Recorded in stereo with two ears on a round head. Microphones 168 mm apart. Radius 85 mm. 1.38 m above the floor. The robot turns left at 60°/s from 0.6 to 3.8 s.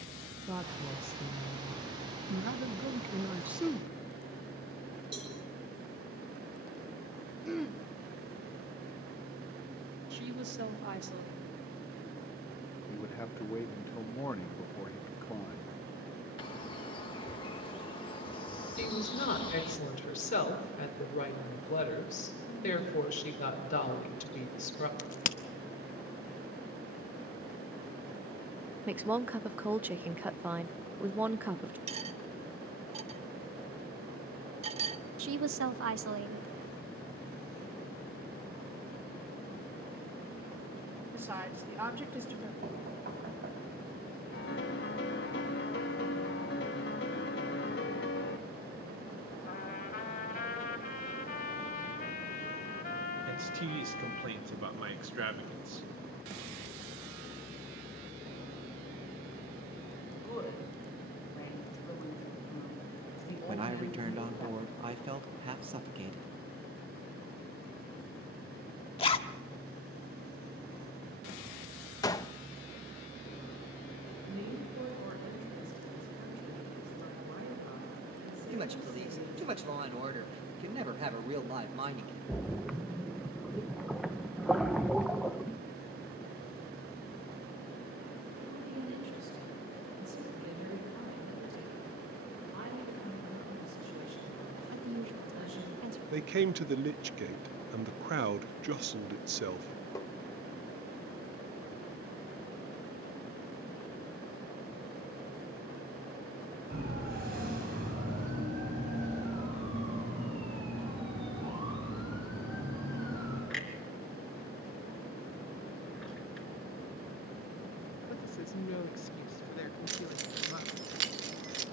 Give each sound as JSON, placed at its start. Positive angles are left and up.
{"t": 0.5, "sound": "a woman speaking", "azimuth_deg": -165, "distance_m": 1.0}
{"t": 2.3, "sound": "a man speaking", "azimuth_deg": -100, "distance_m": 0.9}
{"t": 5.1, "sound": "a cowbell", "side_deg": -25, "distance_m": 6.5}
{"t": 7.5, "sound": "throat clearing", "side_deg": -5, "distance_m": 0.7}
{"t": 10.1, "sound": "a woman speaking", "side_deg": -65, "distance_m": 2.0}
{"t": 12.9, "sound": "a man speaking", "side_deg": 15, "distance_m": 1.1}
{"t": 16.4, "sound": "a bird", "side_deg": 25, "distance_m": 1.6}
{"t": 18.8, "sound": "a woman speaking", "side_deg": 45, "distance_m": 4.5}
{"t": 25.0, "sound": "a crack", "side_deg": 45, "distance_m": 0.9}
{"t": 28.9, "sound": "a woman speaking", "side_deg": -10, "distance_m": 0.6}
{"t": 31.9, "sound": "cutlery clinking", "side_deg": -35, "distance_m": 0.8}
{"t": 35.2, "sound": "a woman speaking", "side_deg": -85, "distance_m": 0.7}
{"t": 41.1, "sound": "a woman speaking", "side_deg": -10, "distance_m": 3.0}
{"t": 42.6, "sound": "knocking", "side_deg": -50, "distance_m": 5.5}
{"t": 44.3, "sound": "a piano", "side_deg": 55, "distance_m": 1.6}
{"t": 49.5, "sound": "a trumpet", "side_deg": 50, "distance_m": 3.0}
{"t": 53.3, "sound": "a man speaking", "side_deg": -75, "distance_m": 1.4}
{"t": 60.1, "sound": "a woman speaking", "side_deg": 20, "distance_m": 5.5}
{"t": 63.5, "sound": "a man speaking", "side_deg": -30, "distance_m": 1.0}
{"t": 69.0, "sound": "a zipper", "side_deg": 30, "distance_m": 1.1}
{"t": 72.0, "sound": "a gunshot", "side_deg": 20, "distance_m": 0.6}
{"t": 74.2, "sound": "a woman speaking", "side_deg": -80, "distance_m": 5.5}
{"t": 78.5, "sound": "a woman speaking", "side_deg": -30, "distance_m": 2.0}
{"t": 82.3, "sound": "a splash", "side_deg": 0, "distance_m": 1.1}
{"t": 88.4, "sound": "a woman speaking", "side_deg": -90, "distance_m": 5.5}
{"t": 94.7, "sound": "a woman speaking", "side_deg": -85, "distance_m": 1.8}
{"t": 96.1, "sound": "a man speaking", "side_deg": -60, "distance_m": 0.6}
{"t": 100.0, "sound": "tapping", "side_deg": 20, "distance_m": 0.7}
{"t": 106.7, "sound": "a siren", "side_deg": -55, "distance_m": 9.0}
{"t": 113.5, "sound": "a clunk", "side_deg": 0, "distance_m": 3.0}
{"t": 118.1, "sound": "a woman speaking", "side_deg": 85, "distance_m": 0.9}
{"t": 119.9, "sound": "keys jangling", "side_deg": -60, "distance_m": 1.3}